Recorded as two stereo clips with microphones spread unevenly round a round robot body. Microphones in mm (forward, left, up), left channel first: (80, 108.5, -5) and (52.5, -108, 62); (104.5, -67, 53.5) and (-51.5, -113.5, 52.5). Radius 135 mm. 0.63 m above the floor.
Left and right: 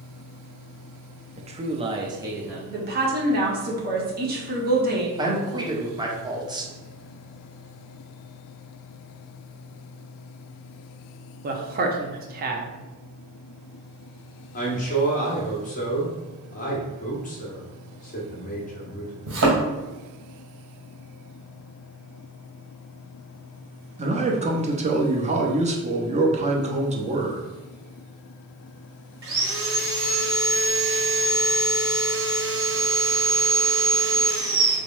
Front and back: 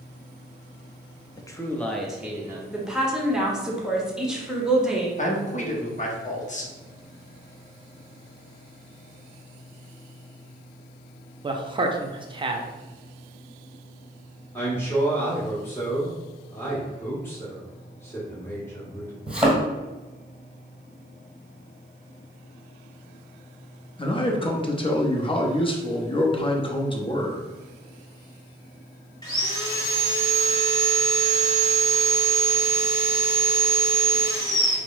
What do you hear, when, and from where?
1.4 s a man speaking: 30° right, 0.7 m; by 2.6 s 150° left, 0.7 m
2.7 s a woman speaking: 85° right, 1.0 m
5.2 s a man speaking: 15° right, 1.0 m
11.4 s a man speaking: 140° right, 0.6 m
14.5 s a man speaking: 90° left, 1.3 m
19.3 s a thud: 80° right, 1.6 m
24.0 s a man speaking: 30° right, 0.9 m
29.2 s sawing: 50° right, 2.0 m